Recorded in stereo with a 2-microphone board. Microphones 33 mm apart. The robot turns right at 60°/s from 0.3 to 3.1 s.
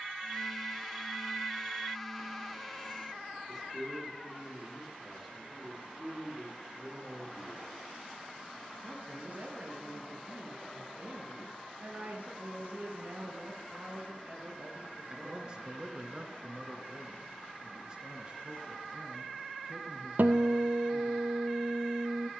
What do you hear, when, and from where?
3.5 s a man speaking: 5° right (ahead or behind), 6.5 m
8.8 s a man speaking: 60° right (ahead or behind), 3 m
15.1 s a man speaking: 25° right (ahead or behind), 1.7 m
20.2 s a guitar: 65° right (ahead or behind), 0.6 m